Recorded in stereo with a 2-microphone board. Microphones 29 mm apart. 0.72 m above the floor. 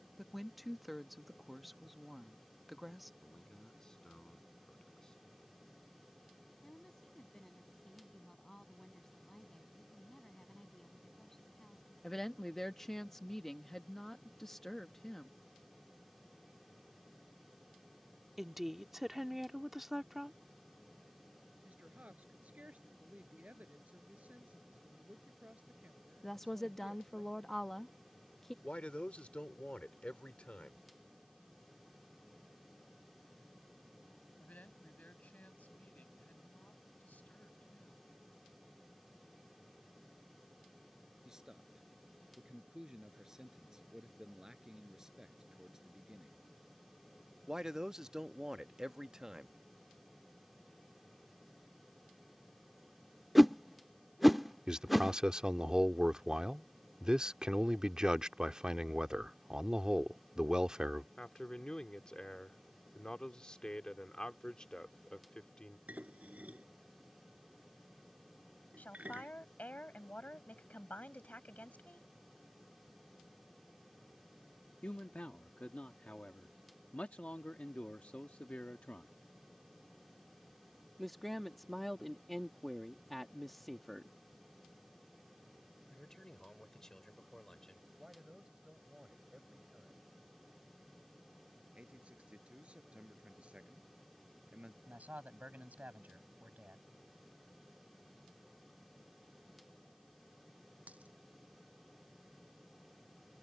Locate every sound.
0.2 s a woman speaking: 5° right (ahead or behind)
3.2 s a man speaking: 25° left (ahead or behind)
6.6 s a woman speaking: 20° left (ahead or behind)
12.0 s a woman speaking: 10° left (ahead or behind)
18.4 s a woman speaking: 10° right (ahead or behind)
21.6 s a woman speaking: 60° right (ahead or behind)
26.2 s a woman speaking: 10° left (ahead or behind)
28.6 s a man speaking: 50° left (ahead or behind)
34.4 s a woman speaking: 80° left
41.2 s a man speaking: 20° right (ahead or behind)
47.5 s a man speaking: 25° right (ahead or behind)
53.4 s a whoosh: 5° right (ahead or behind)
54.7 s a man speaking: 30° right (ahead or behind)
61.2 s a man speaking: 30° left (ahead or behind)
65.9 s dishes clattering: 75° right (ahead or behind)
68.8 s a woman speaking: 80° left
74.8 s a man speaking: 60° left (ahead or behind)
81.0 s a man speaking: 5° left (ahead or behind)
85.9 s a man speaking: 20° left (ahead or behind)
88.0 s a man speaking: 20° right (ahead or behind)
91.8 s a man speaking: 50° right (ahead or behind)
94.9 s a man speaking: 80° right
100.9 s a dropped coin: 65° right (ahead or behind)